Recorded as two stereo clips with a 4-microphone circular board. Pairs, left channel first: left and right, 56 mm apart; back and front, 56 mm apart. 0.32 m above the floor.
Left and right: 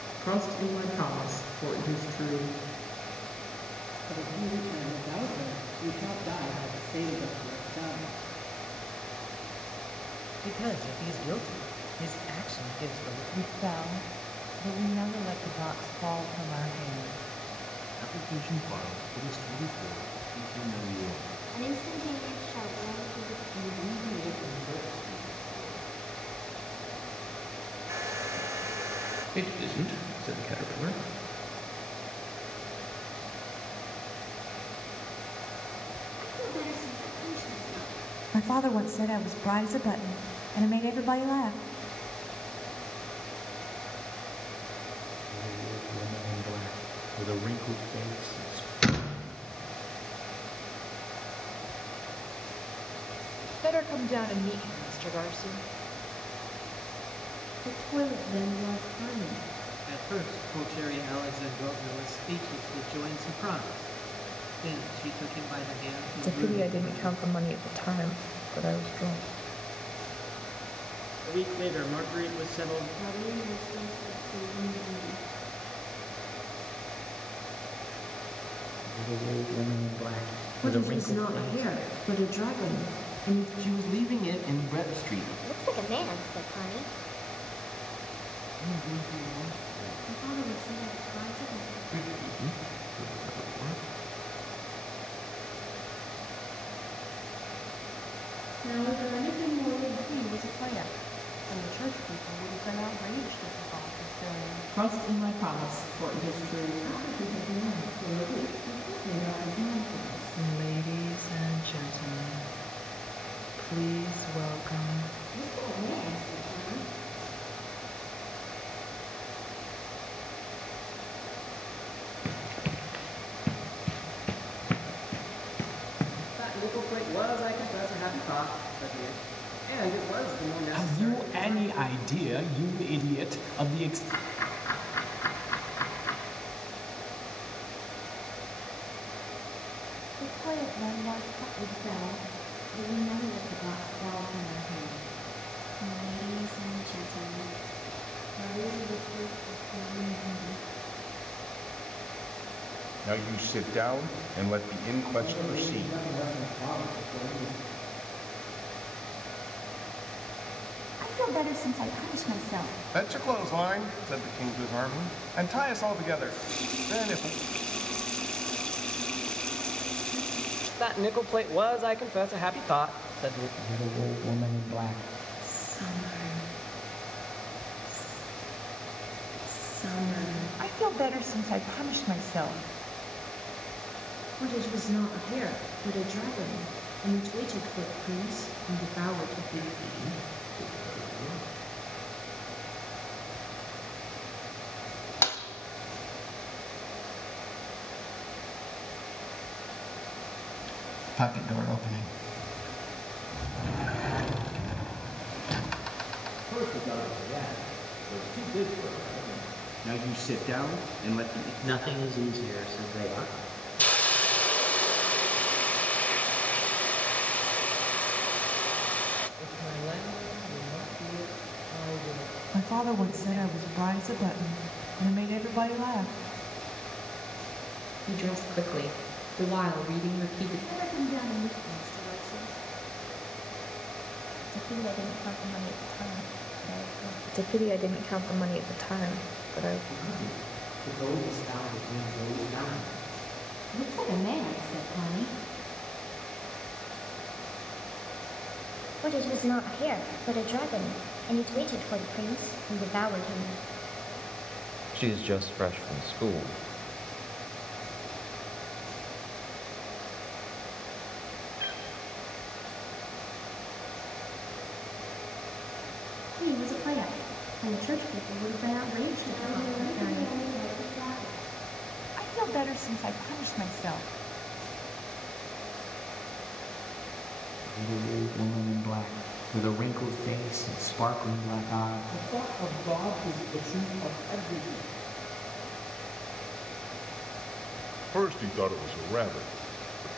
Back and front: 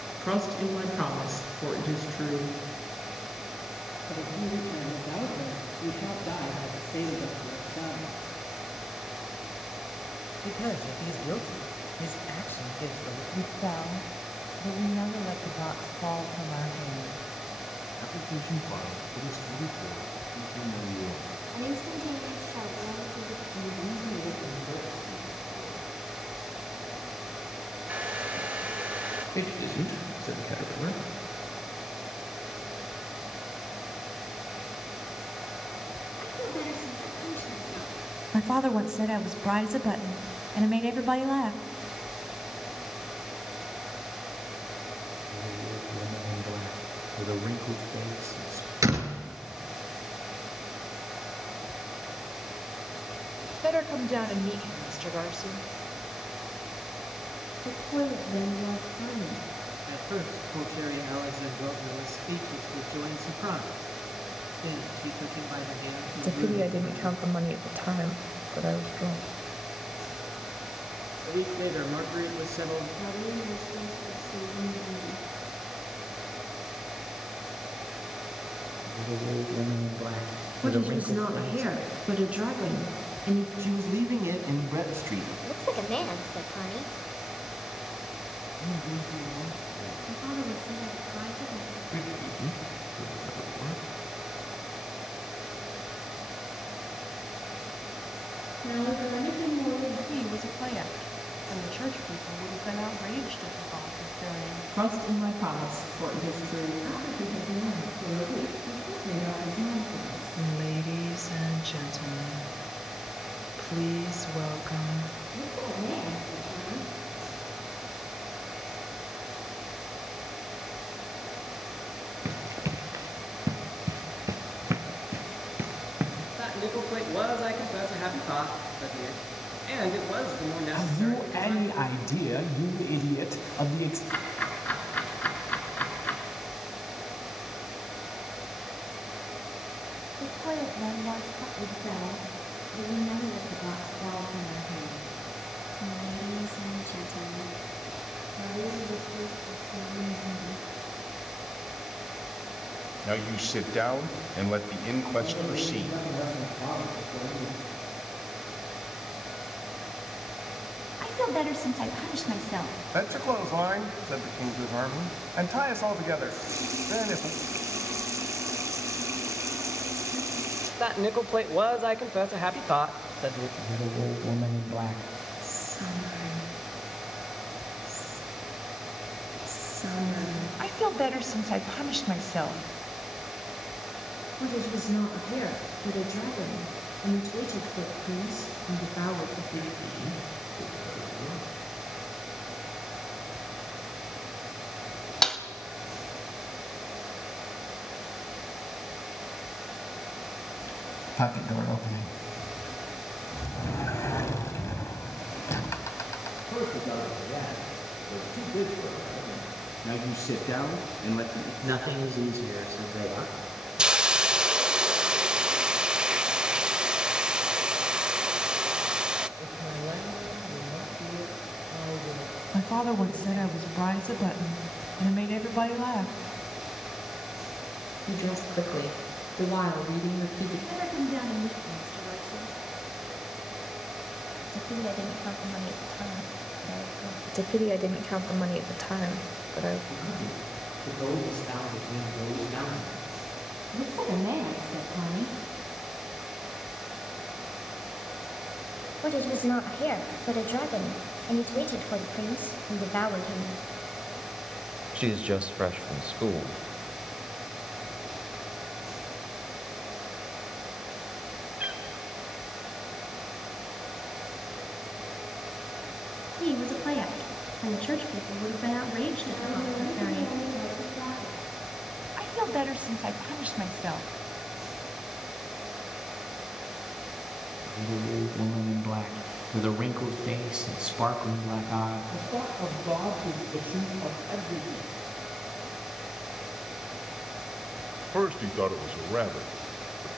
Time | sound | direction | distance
0.2 | a woman speaking | 90° left | 5 m
4.1 | a woman speaking | 145° right | 4.5 m
10.4 | a man speaking | 155° left | 1.5 m
13.3 | a woman speaking | 175° right | 1.4 m
18.0 | a man speaking | 175° left | 3 m
21.5 | a woman speaking | 25° left | 3.5 m
23.5 | a man speaking | 175° right | 9.5 m
27.9 | a hair dryer | 60° right | 3 m
29.4 | a man speaking | 165° right | 5 m
36.2 | a woman speaking | 135° right | 4 m
38.3 | a woman speaking | 75° left | 1.8 m
45.2 | a man speaking | 25° right | 3.5 m
48.8 | a door slam | 10° left | 3 m
53.6 | a woman speaking | 60° left | 1.4 m
57.6 | a woman speaking | 175° right | 3.5 m
59.9 | a man speaking | 10° right | 3 m
66.2 | a woman speaking | 35° left | 1.2 m
71.3 | a man speaking | 20° right | 3.5 m
73.0 | a woman speaking | 155° left | 3.5 m
78.9 | a man speaking | 30° left | 3.5 m
80.6 | a woman speaking | 65° left | 3.5 m
83.6 | a man speaking | 30° left | 3 m
85.5 | a woman speaking | 120° left | 1.6 m
88.6 | a man speaking | 170° right | 3 m
90.1 | a woman speaking | 65° left | 4.5 m
91.9 | a man speaking | 140° right | 3 m
98.6 | a woman speaking | 150° left | 5.5 m
100.1 | a woman speaking | 100° left | 2.5 m
104.7 | a woman speaking | 50° right | 3.5 m
106.8 | a woman speaking | 80° left | 6 m
110.4 | a woman speaking | 90° left | 1.1 m
115.3 | a woman speaking | 90° left | 8 m
122.2 | running footsteps | 35° right | 1.7 m
126.4 | a man speaking | 80° left | 5 m
130.7 | a man speaking | 175° right | 1.8 m
134.1 | ticking | 120° left | 2.5 m
140.2 | a woman speaking | 80° left | 2 m
141.6 | a woman speaking | 135° left | 5.5 m
145.8 | a woman speaking | 145° right | 2.5 m
148.4 | a woman speaking | 30° right | 6 m
153.1 | a man speaking | 90° right | 1.8 m
155.2 | a man speaking | 140° left | 8 m
161.0 | a woman speaking | 100° right | 2.5 m
162.9 | a man speaking | 10° right | 2 m
166.3 | a running tap | 20° left | 1.8 m
170.8 | a man speaking | 40° right | 1.1 m
173.6 | a man speaking | 35° right | 2 m
175.4 | whispering | 25° right | 5.5 m
180.6 | a woman speaking | 95° right | 1.9 m
184.4 | a woman speaking | straight behind | 4.5 m
189.5 | a man speaking | 135° left | 6 m
195.2 | a snare drum | 100° left | 1.6 m
200.6 | a sliding door | 165° left | 1.6 m
206.5 | a man speaking | 175° right | 8 m
209.8 | a man speaking | 170° left | 2.5 m
211.6 | a man speaking | 20° left | 5 m
213.8 | a hiss | 60° left | 0.6 m
219.4 | a woman speaking | 10° right | 6 m
222.5 | a woman speaking | 120° right | 3 m
228.1 | a woman speaking | 170° left | 5.5 m
230.7 | a woman speaking | 65° left | 5 m
234.4 | a woman speaking | 105° left | 1.7 m
237.3 | a woman speaking | 100° left | 1.0 m
239.9 | a man speaking | 115° left | 9 m
243.7 | a woman speaking | 35° left | 3 m
249.0 | a woman speaking | 140° left | 2 m
254.9 | a man speaking | 50° right | 1.3 m
261.6 | a cat meowing | 60° right | 2.5 m
266.4 | a woman speaking | 110° right | 3.5 m
269.3 | a woman speaking | 145° left | 9 m
272.2 | a woman speaking | 60° left | 1.6 m
277.7 | a man speaking | 70° left | 3.5 m
282.1 | a man speaking | 55° left | 8 m
288.1 | a man speaking | 40° right | 1.2 m